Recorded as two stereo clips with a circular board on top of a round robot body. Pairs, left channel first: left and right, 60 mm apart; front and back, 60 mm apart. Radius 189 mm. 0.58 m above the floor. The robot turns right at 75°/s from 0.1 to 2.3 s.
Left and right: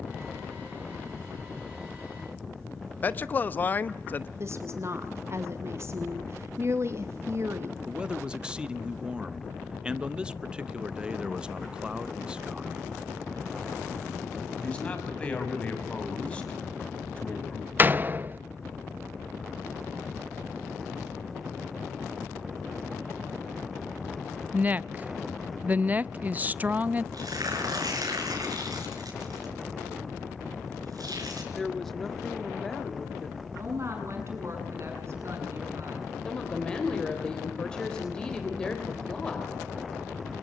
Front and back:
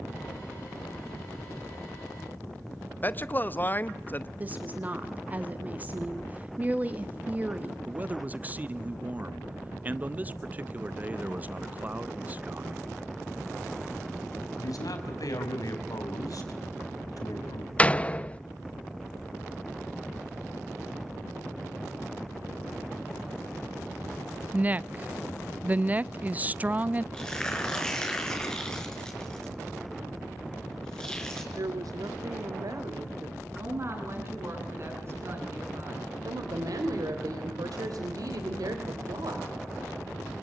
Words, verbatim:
Fetch a clothesline, said the... This was not, as it may seem, merely a theory. The weather was exceedingly warm, and on this particular day there was not a cloud in the sky. It's not that they are really opposed to... Neck. The neck is strong and... There was nothing the matter with it. No man went to work and left his gun nearby. Some of the manlier of the importers indeed even dared to fly.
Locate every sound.
3.0 s a man speaking: 45° left, 1.2 m
4.4 s a woman speaking: 120° right, 1.5 m
7.8 s a man speaking: 150° right, 0.8 m
14.6 s a man speaking: 20° left, 5.5 m
17.8 s a door slam: 55° right, 0.8 m
24.5 s a woman speaking: 135° right, 0.6 m
27.1 s tearing paper: 80° right, 5 m
31.5 s a woman speaking: 175° left, 1.4 m
33.5 s a woman speaking: 135° right, 8 m
36.2 s a woman speaking: 165° left, 3.5 m